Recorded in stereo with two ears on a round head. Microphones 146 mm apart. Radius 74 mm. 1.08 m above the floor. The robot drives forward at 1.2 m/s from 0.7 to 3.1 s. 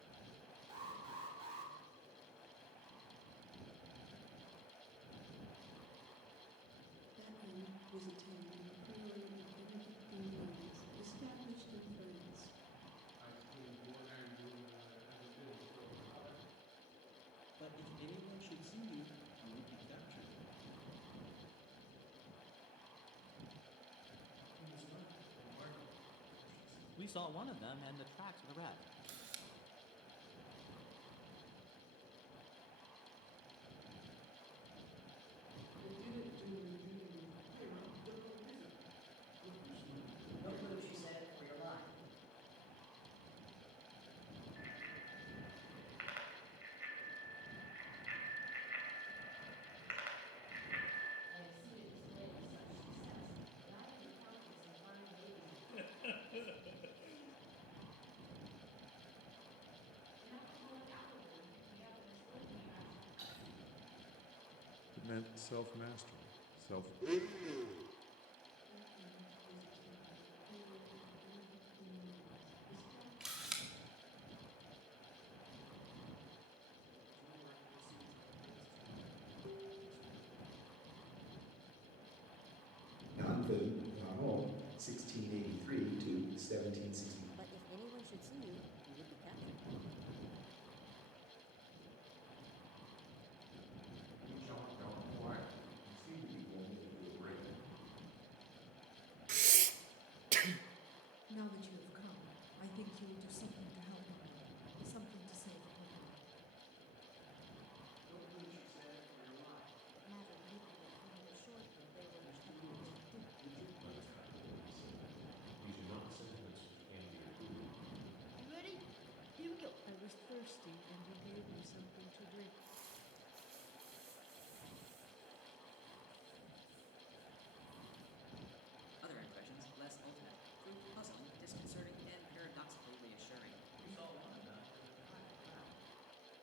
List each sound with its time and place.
0.7 s an alarm: 25° right (ahead or behind), 3.5 m; by 1.7 s 40° right (ahead or behind), 2.5 m
7.2 s a woman speaking: 40° right (ahead or behind), 2 m
13.2 s a man speaking: 5° right (ahead or behind), 7.5 m
17.6 s a woman speaking: 40° left (ahead or behind), 1.7 m
24.6 s a man speaking: 75° left (ahead or behind), 3.5 m
27.0 s a man speaking: 30° left (ahead or behind), 0.7 m
29.0 s a camera shutter: 80° right, 1.3 m
35.8 s a woman speaking: 50° right (ahead or behind), 3.5 m
37.5 s a man speaking: 50° right (ahead or behind), 3.5 m
40.4 s a man speaking: 25° left (ahead or behind), 5.5 m
44.6 s a bicycle bell: 15° right (ahead or behind), 4 m
51.3 s a woman speaking: 35° right (ahead or behind), 8 m
55.7 s laughter: 50° left (ahead or behind), 1.1 m
60.2 s a woman speaking: 5° right (ahead or behind), 4.5 m
63.2 s a splash: 20° right (ahead or behind), 8.5 m
65.0 s a man speaking: 55° left (ahead or behind), 0.7 m
67.0 s a blender: 5° right (ahead or behind), 0.7 m
68.7 s a woman speaking: 45° left (ahead or behind), 3.5 m
73.2 s a camera shutter: 5° right (ahead or behind), 2 m
77.1 s a man speaking: 80° right, 3 m
79.4 s dishes clattering: 65° right (ahead or behind), 2 m
83.2 s a man speaking: 65° right (ahead or behind), 4.5 m
87.4 s a woman speaking: 20° right (ahead or behind), 0.6 m
94.3 s a man speaking: 25° right (ahead or behind), 7.5 m
99.3 s breathing: 45° right (ahead or behind), 0.6 m
101.3 s a woman speaking: 65° left (ahead or behind), 1.5 m
108.1 s a man speaking: 20° right (ahead or behind), 8.5 m
110.0 s a woman speaking: 10° left (ahead or behind), 1.6 m
112.2 s a man speaking: 70° left (ahead or behind), 3 m
113.8 s a man speaking: 30° right (ahead or behind), 3.5 m
118.4 s a child speaking: 5° right (ahead or behind), 1.1 m
119.9 s a woman speaking: 45° left (ahead or behind), 0.8 m
122.6 s footsteps: 60° right (ahead or behind), 2.5 m
129.0 s a man speaking: 75° left (ahead or behind), 1.6 m
133.8 s a man speaking: 10° right (ahead or behind), 4.5 m